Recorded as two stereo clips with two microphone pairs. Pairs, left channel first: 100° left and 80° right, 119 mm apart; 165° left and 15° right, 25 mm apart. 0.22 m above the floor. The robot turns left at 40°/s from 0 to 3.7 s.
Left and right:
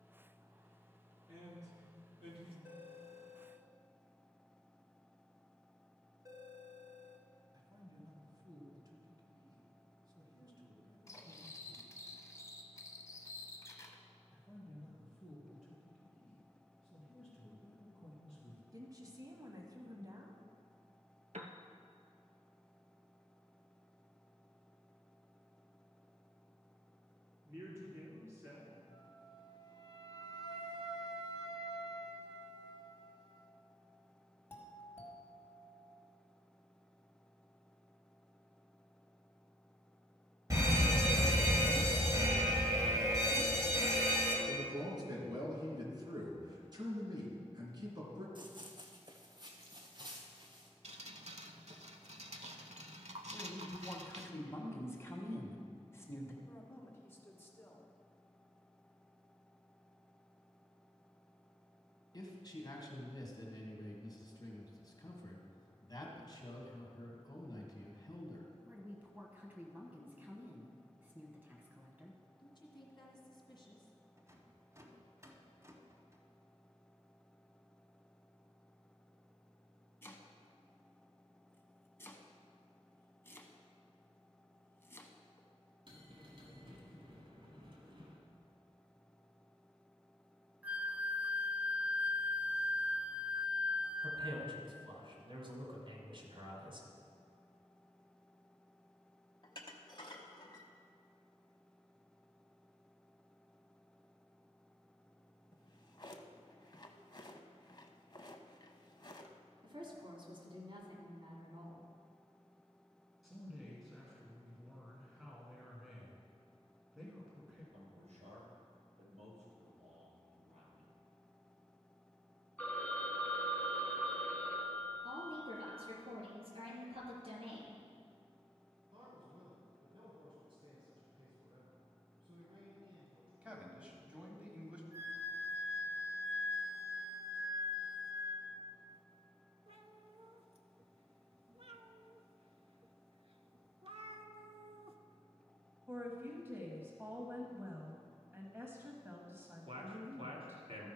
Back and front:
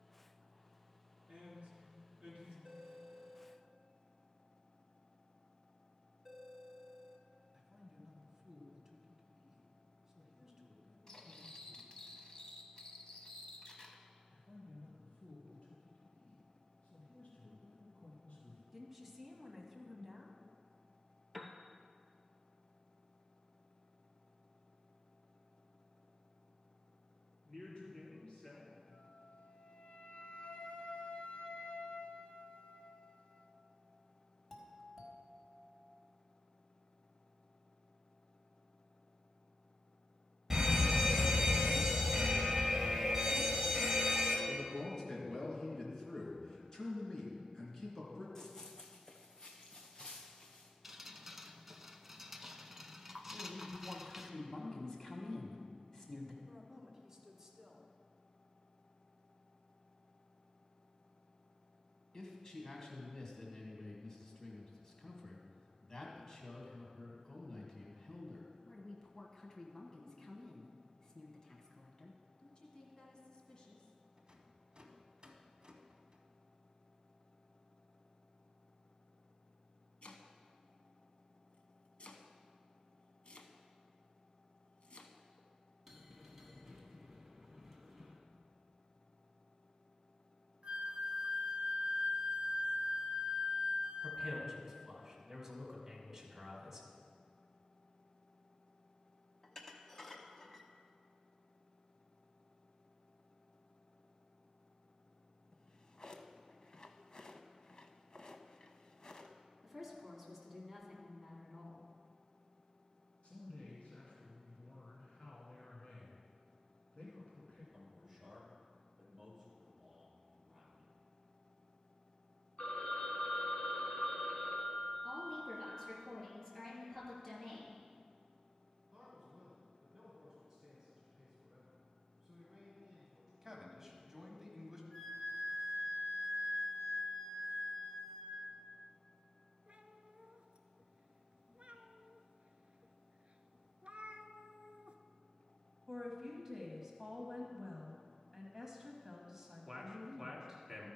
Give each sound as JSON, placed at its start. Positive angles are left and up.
{"t": 1.3, "sound": "a man speaking", "azimuth_deg": -10, "distance_m": 3.0}
{"t": 2.6, "sound": "a phone ringing", "azimuth_deg": -25, "distance_m": 0.9}
{"t": 7.5, "sound": "a man speaking", "azimuth_deg": -65, "distance_m": 1.6}
{"t": 11.1, "sound": "cutlery clinking", "azimuth_deg": 140, "distance_m": 0.9}
{"t": 14.3, "sound": "a man speaking", "azimuth_deg": -160, "distance_m": 2.5}
{"t": 18.7, "sound": "a woman speaking", "azimuth_deg": -85, "distance_m": 1.3}
{"t": 21.3, "sound": "a piano", "azimuth_deg": -95, "distance_m": 0.8}
{"t": 27.4, "sound": "a man speaking", "azimuth_deg": -145, "distance_m": 4.0}
{"t": 28.9, "sound": "a flute", "azimuth_deg": 150, "distance_m": 0.8}
{"t": 34.5, "sound": "a doorbell", "azimuth_deg": 120, "distance_m": 1.5}
{"t": 40.5, "sound": "a fire alarm", "azimuth_deg": -60, "distance_m": 2.0}
{"t": 44.5, "sound": "a man speaking", "azimuth_deg": -130, "distance_m": 2.5}
{"t": 48.4, "sound": "running footsteps", "azimuth_deg": -125, "distance_m": 0.8}
{"t": 50.8, "sound": "dripping", "azimuth_deg": -90, "distance_m": 0.6}
{"t": 53.3, "sound": "a woman speaking", "azimuth_deg": 135, "distance_m": 1.5}
{"t": 56.5, "sound": "a woman speaking", "azimuth_deg": 45, "distance_m": 1.3}
{"t": 62.1, "sound": "a man speaking", "azimuth_deg": 120, "distance_m": 1.5}
{"t": 68.7, "sound": "a woman speaking", "azimuth_deg": -145, "distance_m": 1.2}
{"t": 72.4, "sound": "a woman speaking", "azimuth_deg": 135, "distance_m": 2.0}
{"t": 74.2, "sound": "a rattle", "azimuth_deg": -30, "distance_m": 1.0}
{"t": 80.0, "sound": "chopping", "azimuth_deg": 165, "distance_m": 0.8}
{"t": 85.9, "sound": "a bell", "azimuth_deg": -90, "distance_m": 1.6}
{"t": 90.6, "sound": "a flute", "azimuth_deg": -5, "distance_m": 0.5}
{"t": 94.0, "sound": "a man speaking", "azimuth_deg": -80, "distance_m": 2.0}
{"t": 99.4, "sound": "dishes clattering", "azimuth_deg": 105, "distance_m": 0.9}
{"t": 105.5, "sound": "a drawer", "azimuth_deg": 130, "distance_m": 0.6}
{"t": 109.6, "sound": "a woman speaking", "azimuth_deg": -95, "distance_m": 2.0}
{"t": 113.2, "sound": "a man speaking", "azimuth_deg": -170, "distance_m": 2.5}
{"t": 117.7, "sound": "a man speaking", "azimuth_deg": -95, "distance_m": 4.0}
{"t": 122.6, "sound": "a phone ringing", "azimuth_deg": 175, "distance_m": 1.5}
{"t": 125.0, "sound": "a woman speaking", "azimuth_deg": -115, "distance_m": 3.5}
{"t": 128.9, "sound": "a man speaking", "azimuth_deg": -75, "distance_m": 1.9}
{"t": 133.4, "sound": "a man speaking", "azimuth_deg": -25, "distance_m": 1.4}
{"t": 134.9, "sound": "a flute", "azimuth_deg": -140, "distance_m": 2.5}
{"t": 139.7, "sound": "a cat meowing", "azimuth_deg": -45, "distance_m": 0.6}
{"t": 145.9, "sound": "a woman speaking", "azimuth_deg": -65, "distance_m": 1.0}
{"t": 149.7, "sound": "a man speaking", "azimuth_deg": -90, "distance_m": 1.9}